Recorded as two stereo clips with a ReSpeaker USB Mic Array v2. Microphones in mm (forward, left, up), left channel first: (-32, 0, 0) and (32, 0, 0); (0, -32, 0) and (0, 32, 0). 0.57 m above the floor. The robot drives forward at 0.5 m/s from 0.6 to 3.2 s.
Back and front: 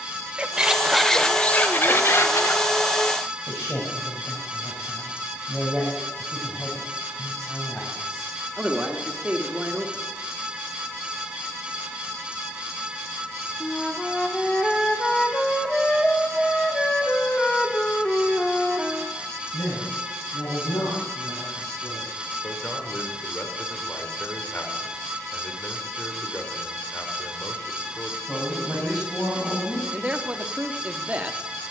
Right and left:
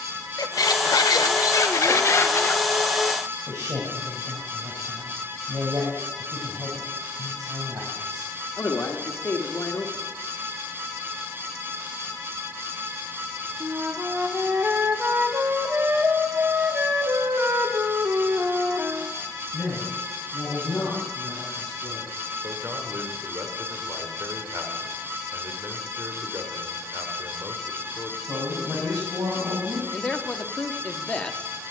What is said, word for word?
For sure, I can think of connection. You know, yet if we could hold it in time lapse. Otherwise, the stage is wide open. No, that is not what I just did. So John lived the rest of his life very happily, and administered the government after a most extraordinary... So, what is form only? And therefore the proof is that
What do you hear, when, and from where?
0.4 s a squeak: 75° right, 0.7 m; by 2.6 s 140° right, 1.1 m
3.5 s a man speaking: 105° left, 3 m
8.6 s a man speaking: 65° right, 1.5 m
13.6 s a flute: 110° left, 1.3 m
19.5 s a man speaking: 165° right, 8.5 m
22.4 s a man speaking: 120° left, 2.5 m
28.2 s a man speaking: 95° left, 4.5 m
29.9 s a man speaking: 40° right, 1.0 m